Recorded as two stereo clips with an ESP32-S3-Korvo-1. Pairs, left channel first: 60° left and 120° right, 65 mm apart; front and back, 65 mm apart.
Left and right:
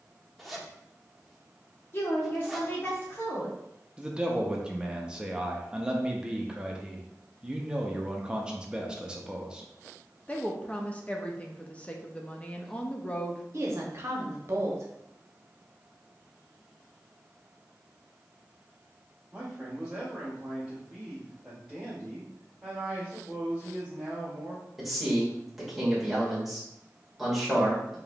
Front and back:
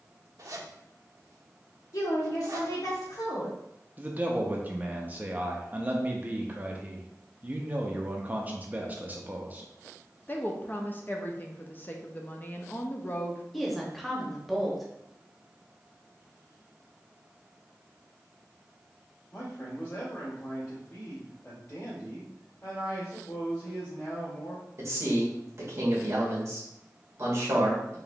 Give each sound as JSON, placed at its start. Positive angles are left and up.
{"t": 0.4, "sound": "a zipper", "azimuth_deg": 150, "distance_m": 0.9}
{"t": 1.9, "sound": "a woman speaking", "azimuth_deg": 10, "distance_m": 1.0}
{"t": 4.0, "sound": "a man speaking", "azimuth_deg": -175, "distance_m": 0.6}
{"t": 10.3, "sound": "a woman speaking", "azimuth_deg": 10, "distance_m": 0.6}
{"t": 13.5, "sound": "a woman speaking", "azimuth_deg": -90, "distance_m": 0.9}
{"t": 19.3, "sound": "a man speaking", "azimuth_deg": -40, "distance_m": 2.0}
{"t": 24.8, "sound": "a man speaking", "azimuth_deg": 150, "distance_m": 1.4}